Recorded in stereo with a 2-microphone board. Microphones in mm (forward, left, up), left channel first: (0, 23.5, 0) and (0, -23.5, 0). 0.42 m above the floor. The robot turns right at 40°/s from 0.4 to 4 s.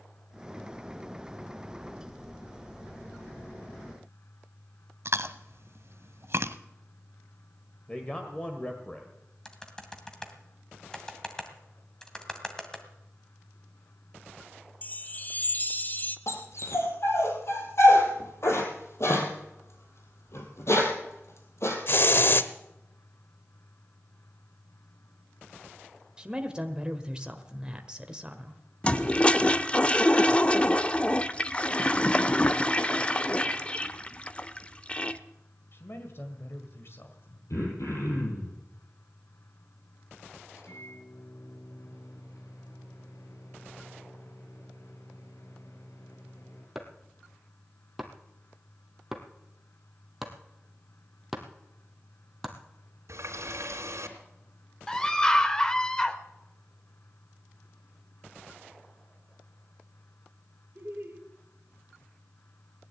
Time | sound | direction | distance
5.0 | chewing | 65° right (ahead or behind) | 0.8 m
7.9 | a man speaking | 25° left (ahead or behind) | 1.7 m
9.4 | typing on a keyboard | 15° left (ahead or behind) | 1.8 m
14.8 | a chime | 40° left (ahead or behind) | 1.0 m
16.3 | a dog barking | 65° left (ahead or behind) | 3 m
21.9 | a hiss | 55° left (ahead or behind) | 0.9 m
26.2 | a man speaking | 15° right (ahead or behind) | 1.6 m
28.8 | a toilet flushing | 25° left (ahead or behind) | 0.7 m
35.7 | a man speaking | 55° left (ahead or behind) | 2 m
37.5 | throat clearing | 90° left | 5.5 m
40.5 | a microwave | 80° left | 5.5 m
46.8 | chopping | 5° right (ahead or behind) | 2 m
53.1 | a running tap | 80° right | 3 m
54.9 | a scream | 15° left (ahead or behind) | 1.3 m
60.8 | laughter | 45° right (ahead or behind) | 2 m